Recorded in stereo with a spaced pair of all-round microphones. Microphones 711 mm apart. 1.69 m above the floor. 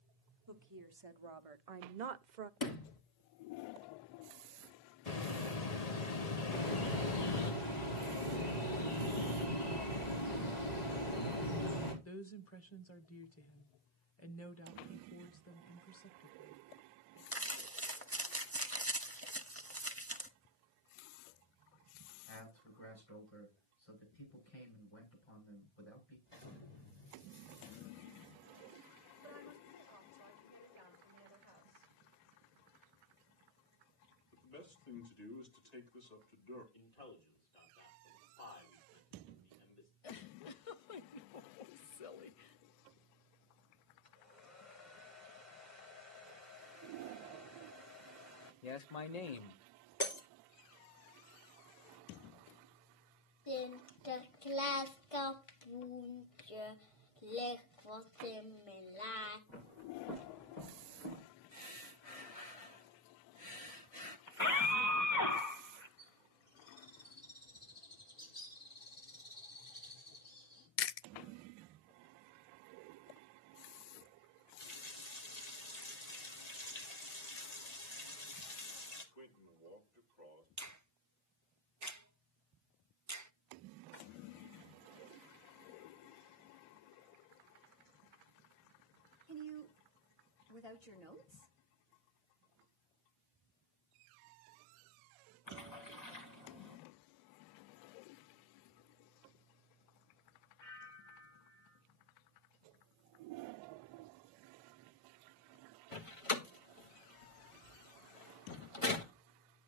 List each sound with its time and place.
0.5 s a woman speaking: 20° right (ahead or behind), 1.0 m; by 2.5 s 85° right, 0.8 m
2.6 s a sliding door: 50° left (ahead or behind), 2.0 m
5.1 s a bird: 60° left (ahead or behind), 1.2 m
6.5 s a bird: 70° left (ahead or behind), 4.5 m
12.0 s a woman speaking: 20° left (ahead or behind), 1.5 m
17.3 s crumpling: 20° right (ahead or behind), 1.2 m
22.3 s a man speaking: 50° left (ahead or behind), 8 m
26.3 s an explosion: 75° left (ahead or behind), 7 m
29.2 s a woman speaking: 60° left (ahead or behind), 5.5 m
34.3 s a man speaking: 65° left (ahead or behind), 3.5 m
36.7 s a man speaking: 65° left (ahead or behind), 4.5 m
40.0 s a giggle: 55° left (ahead or behind), 0.7 m
44.0 s a hair dryer: 20° left (ahead or behind), 2.5 m
48.6 s a man speaking: 65° left (ahead or behind), 0.9 m
50.0 s breaking glass: 70° left (ahead or behind), 3 m
53.5 s singing: 50° left (ahead or behind), 1.6 m
59.5 s footsteps: 75° left (ahead or behind), 7 m
61.5 s breathing: 55° left (ahead or behind), 1.5 m
64.3 s a scream: 25° left (ahead or behind), 2.0 m
66.0 s a bird: 65° left (ahead or behind), 8.5 m
70.8 s chewing: 60° left (ahead or behind), 0.6 m
74.6 s a running tap: 65° left (ahead or behind), 2 m
79.2 s a man speaking: 75° left (ahead or behind), 3.5 m
80.6 s a finger snap: 25° right (ahead or behind), 0.7 m
83.9 s a drawer: 80° left, 8 m
89.3 s a woman speaking: 65° left (ahead or behind), 2 m
95.5 s a splash: 65° left (ahead or behind), 3.5 m
100.6 s a bell: 50° left (ahead or behind), 5 m
105.9 s a door slam: 45° left (ahead or behind), 1.8 m